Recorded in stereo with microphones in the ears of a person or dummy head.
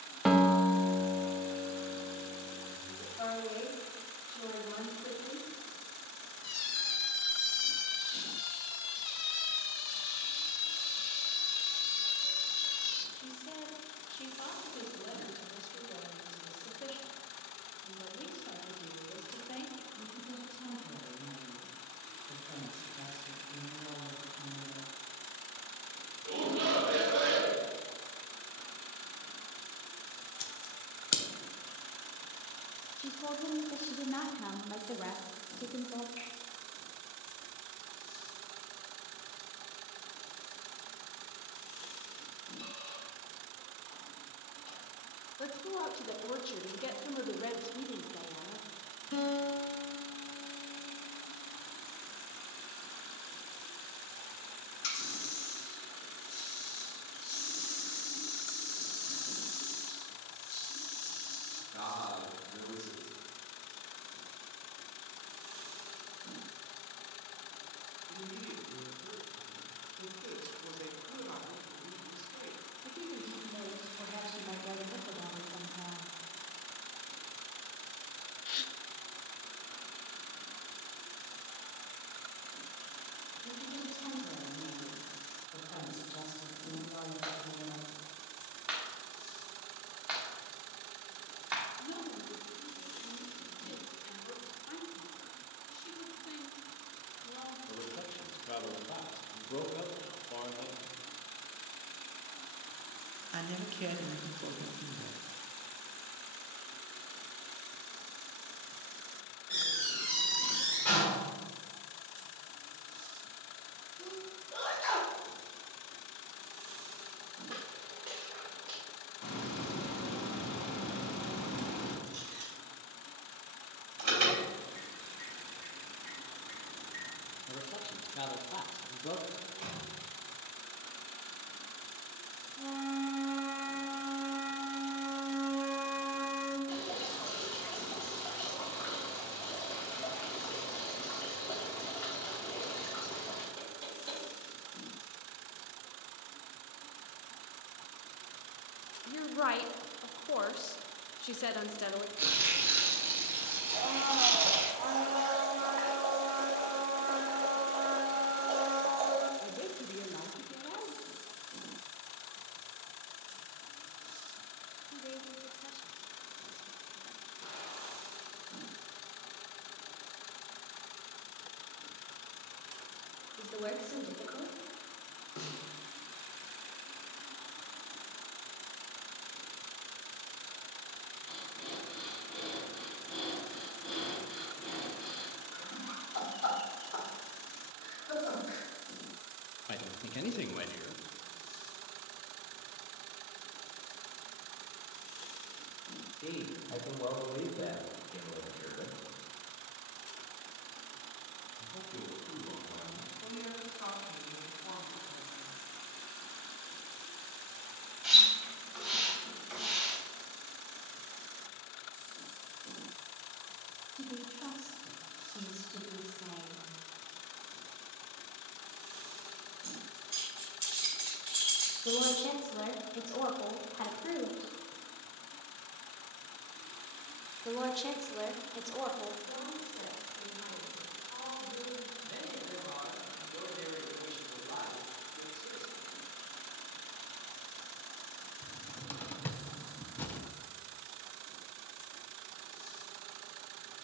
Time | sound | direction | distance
0.2 | a guitar | centre (ahead or behind) | 0.7 m
2.9 | a woman speaking | 25° left (ahead or behind) | 2 m
6.4 | a squeak | 70° left (ahead or behind) | 0.6 m
13.2 | a woman speaking | 45° left (ahead or behind) | 1.3 m
19.9 | a woman speaking | 5° right (ahead or behind) | 2.5 m
26.2 | a shout | 55° right (ahead or behind) | 0.9 m
30.4 | scissors | 45° left (ahead or behind) | 0.7 m
33.0 | a woman speaking | 15° left (ahead or behind) | 0.5 m
36.2 | a finger snap | 25° left (ahead or behind) | 1.8 m
42.6 | a squeak | 40° left (ahead or behind) | 3.5 m
45.4 | a woman speaking | 30° left (ahead or behind) | 0.7 m
49.1 | a guitar | 45° left (ahead or behind) | 2 m
54.8 | a running tap | 70° left (ahead or behind) | 1.8 m
61.7 | a man speaking | 70° right (ahead or behind) | 2.0 m
68.1 | a man speaking | 75° right (ahead or behind) | 1.5 m
72.8 | a woman speaking | 20° right (ahead or behind) | 0.9 m
78.5 | a gasp | 50° left (ahead or behind) | 0.5 m
83.4 | a woman speaking | 45° left (ahead or behind) | 3 m
87.2 | a clap | 10° right (ahead or behind) | 1.7 m
91.8 | a woman speaking | 45° left (ahead or behind) | 0.9 m
97.7 | a man speaking | 45° left (ahead or behind) | 1.0 m
103.3 | a man speaking | 35° right (ahead or behind) | 0.7 m
109.5 | a door slam | 10° left (ahead or behind) | 3 m
114.0 | a sneeze | 10° left (ahead or behind) | 2.5 m
117.5 | footsteps | 40° right (ahead or behind) | 1.6 m
119.2 | a hiss | 55° left (ahead or behind) | 2.5 m
122.0 | a camera shutter | 50° right (ahead or behind) | 3 m
124.0 | an alarm | 50° right (ahead or behind) | 3 m
127.5 | a man speaking | 30° left (ahead or behind) | 0.7 m
129.4 | a microwave | 60° right (ahead or behind) | 1.9 m
132.6 | a flute | 10° right (ahead or behind) | 0.5 m
136.7 | dripping | 15° left (ahead or behind) | 1.5 m
143.6 | knocking | 20° right (ahead or behind) | 3.5 m
149.1 | a woman speaking | 65° left (ahead or behind) | 0.6 m
152.2 | tearing paper | 5° right (ahead or behind) | 0.7 m
153.7 | a blender | 40° right (ahead or behind) | 0.7 m
159.4 | a woman speaking | 35° left (ahead or behind) | 0.6 m
164.9 | a woman speaking | 45° left (ahead or behind) | 0.5 m
167.4 | an explosion | 40° left (ahead or behind) | 3 m
173.4 | a woman speaking | 10° left (ahead or behind) | 1.3 m
175.4 | a snare drum | 60° left (ahead or behind) | 1.2 m
181.3 | breathing | 5° left (ahead or behind) | 2.5 m
185.5 | laughter | 80° left | 2.5 m
189.7 | a man speaking | 50° left (ahead or behind) | 0.6 m
196.2 | a man speaking | 25° left (ahead or behind) | 1.2 m
201.6 | a man speaking | 55° left (ahead or behind) | 3 m
203.1 | a woman speaking | 70° left (ahead or behind) | 2.5 m
208.0 | a splash | centre (ahead or behind) | 1.5 m
213.9 | a woman speaking | centre (ahead or behind) | 1.0 m
219.6 | keys jangling | 30° right (ahead or behind) | 1.7 m
221.8 | a woman speaking | 35° left (ahead or behind) | 0.8 m
227.4 | a woman speaking | centre (ahead or behind) | 0.6 m
229.2 | a woman speaking | 60° left (ahead or behind) | 3 m
232.0 | a man speaking | 55° right (ahead or behind) | 2.5 m
238.4 | a cupboard door | 10° left (ahead or behind) | 0.6 m